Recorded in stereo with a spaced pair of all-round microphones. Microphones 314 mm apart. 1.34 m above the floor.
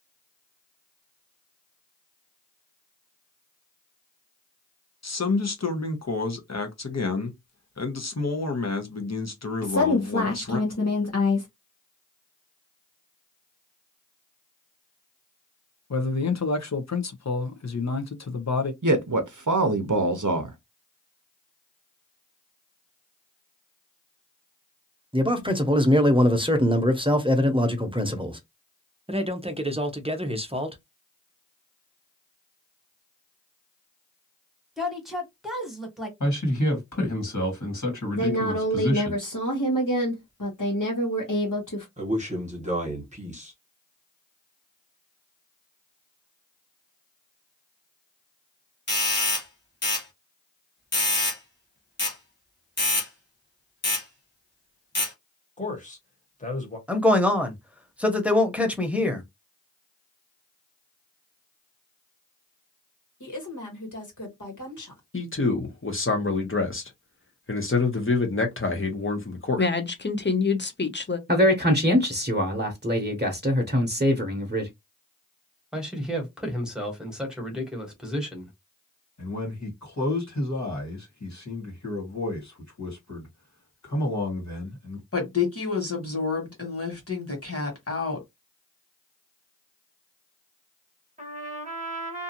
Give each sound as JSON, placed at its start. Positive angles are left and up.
{"t": 5.0, "sound": "a man speaking", "side_deg": 55, "distance_m": 0.8}
{"t": 9.6, "sound": "a woman speaking", "side_deg": 55, "distance_m": 0.9}
{"t": 15.9, "sound": "a man speaking", "side_deg": 60, "distance_m": 0.5}
{"t": 18.8, "sound": "a man speaking", "side_deg": -70, "distance_m": 0.6}
{"t": 25.1, "sound": "a man speaking", "side_deg": -15, "distance_m": 0.7}
{"t": 29.1, "sound": "a man speaking", "side_deg": -20, "distance_m": 0.6}
{"t": 34.8, "sound": "a woman speaking", "side_deg": 0, "distance_m": 1.2}
{"t": 36.2, "sound": "a man speaking", "side_deg": 60, "distance_m": 1.8}
{"t": 38.1, "sound": "a woman speaking", "side_deg": 75, "distance_m": 1.1}
{"t": 42.0, "sound": "a man speaking", "side_deg": -25, "distance_m": 1.0}
{"t": 48.9, "sound": "a doorbell", "side_deg": 35, "distance_m": 1.4}
{"t": 55.6, "sound": "a man speaking", "side_deg": 25, "distance_m": 1.1}
{"t": 56.9, "sound": "a man speaking", "side_deg": -5, "distance_m": 0.7}
{"t": 63.2, "sound": "a woman speaking", "side_deg": 70, "distance_m": 1.5}
{"t": 65.1, "sound": "a man speaking", "side_deg": 40, "distance_m": 0.9}
{"t": 69.6, "sound": "a woman speaking", "side_deg": 35, "distance_m": 0.6}
{"t": 71.3, "sound": "a man speaking", "side_deg": -30, "distance_m": 0.7}
{"t": 75.7, "sound": "a man speaking", "side_deg": 0, "distance_m": 1.1}
{"t": 79.2, "sound": "a man speaking", "side_deg": 60, "distance_m": 1.6}
{"t": 85.1, "sound": "a woman speaking", "side_deg": 45, "distance_m": 1.3}
{"t": 91.2, "sound": "a trumpet", "side_deg": -25, "distance_m": 1.1}